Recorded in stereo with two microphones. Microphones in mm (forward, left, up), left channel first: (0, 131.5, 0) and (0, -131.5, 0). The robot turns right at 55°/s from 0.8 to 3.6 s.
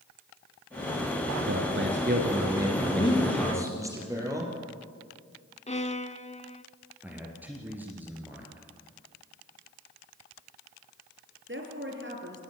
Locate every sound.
1.5 s a man speaking: 80° right, 2.0 m; by 3.7 s 40° left, 2.0 m
2.8 s a man speaking: 145° left, 5 m; by 4.5 s 170° right, 5 m
5.7 s a violin: 25° left (ahead or behind), 0.5 m
7.0 s a man speaking: 5° right (ahead or behind), 3 m
11.5 s a woman speaking: 45° right (ahead or behind), 3.5 m